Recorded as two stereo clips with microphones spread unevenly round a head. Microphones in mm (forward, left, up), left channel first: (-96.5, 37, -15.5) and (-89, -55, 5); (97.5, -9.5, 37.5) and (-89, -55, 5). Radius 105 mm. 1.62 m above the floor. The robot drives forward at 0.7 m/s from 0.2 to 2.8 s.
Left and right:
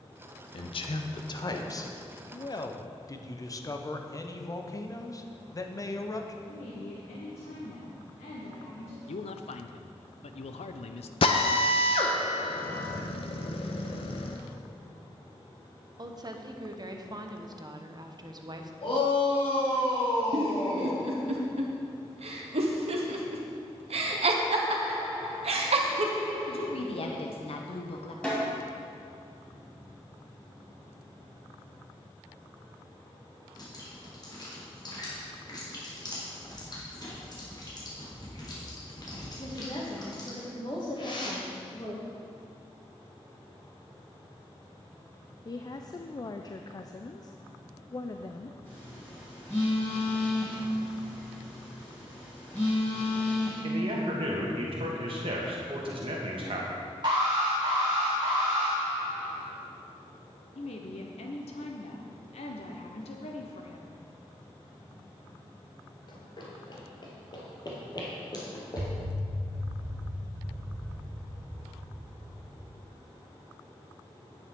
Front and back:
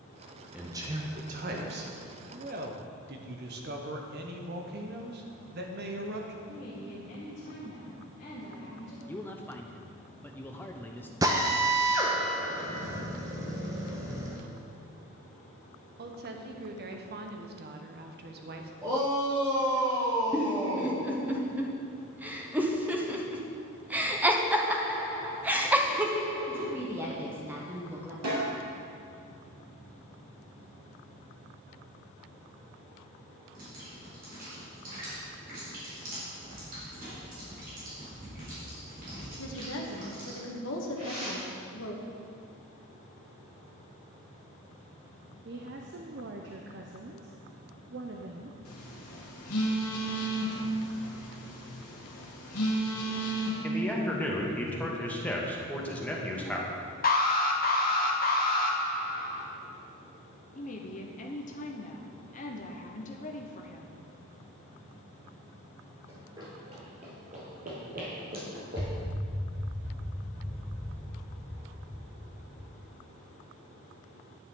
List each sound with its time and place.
0.5 s a man speaking: 100° left, 0.8 m; by 1.9 s 150° left, 1.3 m
2.3 s a man speaking: 135° left, 0.7 m; by 6.4 s 150° left, 1.0 m
6.5 s a woman speaking: 70° left, 1.2 m
9.1 s a man speaking: 90° left, 0.5 m
11.2 s a drill: 115° left, 1.0 m
16.0 s a woman speaking: 125° right, 1.1 m
18.8 s a shout: 115° left, 3 m
20.3 s a giggle: 85° right, 1.0 m
26.5 s a woman speaking: 110° left, 0.9 m
28.2 s a snare drum: 175° left, 4 m
33.5 s dripping: 140° left, 3.5 m
39.4 s a woman speaking: 30° left, 1.2 m
41.0 s a whoosh: 125° left, 2.5 m
45.5 s a woman speaking: 150° left, 0.5 m
48.6 s a phone buzzing: 15° left, 1.5 m
53.6 s a man speaking: 65° right, 1.5 m
57.0 s an alarm: 25° right, 1.3 m
60.5 s a woman speaking: 70° left, 0.8 m
66.1 s running footsteps: 110° left, 2 m; by 68.9 s 145° left, 4 m
68.8 s an explosion: 75° right, 0.6 m